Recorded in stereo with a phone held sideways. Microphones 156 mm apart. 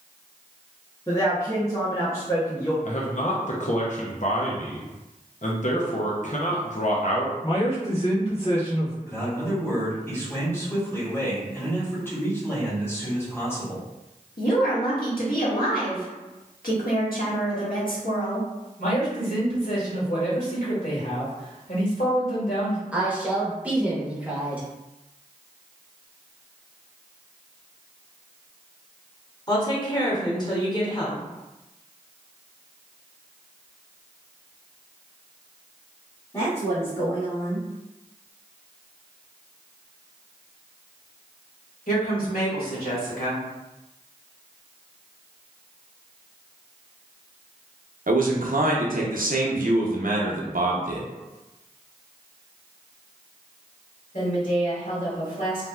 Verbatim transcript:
For thou keen time and outspoken yoke. I have not the collection by me, and therefore cannot draw out. My earth is in possession of. Without another word, he swam swiftly away in an effort to reach land as soon as possible. You are lucky to be alive, declared Chatterer the Red Squirrel. My earth is in possession of whatever secret they have, and he's followed them down. I shall beat him, he cried. I'll take care of him till you get help. That's what's going on. Here comes Mabel, said Jessica. I was inclined to take the same view of the matter that Bob did. Then Medea held up a flask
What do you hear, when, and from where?
1.1 s a man speaking: 20° left (ahead or behind), 0.8 m
2.9 s a man speaking: 55° left (ahead or behind), 0.6 m
7.4 s a man speaking: 45° left (ahead or behind), 0.9 m
9.1 s a man speaking: 15° left (ahead or behind), 1.4 m
14.4 s a woman speaking: 75° left (ahead or behind), 1.5 m
18.8 s a man speaking: 70° left (ahead or behind), 2.0 m
22.9 s a woman speaking: 10° right (ahead or behind), 1.0 m
29.5 s a woman speaking: 30° left (ahead or behind), 1.1 m
36.3 s a woman speaking: 30° left (ahead or behind), 1.5 m
41.9 s a woman speaking: 70° left (ahead or behind), 1.7 m
48.1 s a man speaking: 70° right (ahead or behind), 0.7 m
54.1 s a woman speaking: 60° left (ahead or behind), 1.8 m